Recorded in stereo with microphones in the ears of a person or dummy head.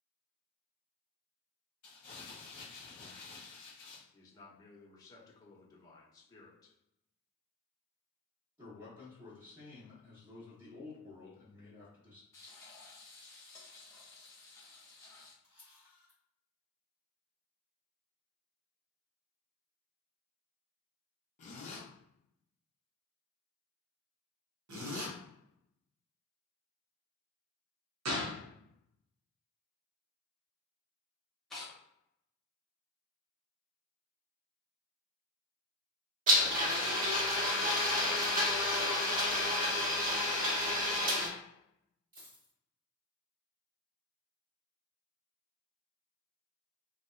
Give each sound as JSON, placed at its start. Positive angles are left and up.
{"t": 1.8, "sound": "crumpling", "side_deg": 50, "distance_m": 1.0}
{"t": 4.1, "sound": "a man speaking", "side_deg": 25, "distance_m": 0.9}
{"t": 8.6, "sound": "a man speaking", "side_deg": -20, "distance_m": 0.8}
{"t": 12.3, "sound": "frying", "side_deg": 15, "distance_m": 0.6}
{"t": 15.4, "sound": "a camera shutter", "side_deg": -20, "distance_m": 1.0}
{"t": 21.4, "sound": "a zipper", "side_deg": 35, "distance_m": 0.8}
{"t": 24.7, "sound": "a zipper", "side_deg": -75, "distance_m": 0.7}
{"t": 28.1, "sound": "a gunshot", "side_deg": -75, "distance_m": 0.6}
{"t": 31.5, "sound": "tearing paper", "side_deg": 5, "distance_m": 0.8}
{"t": 36.3, "sound": "a blender", "side_deg": -40, "distance_m": 0.9}
{"t": 42.1, "sound": "a dropped coin", "side_deg": -20, "distance_m": 1.3}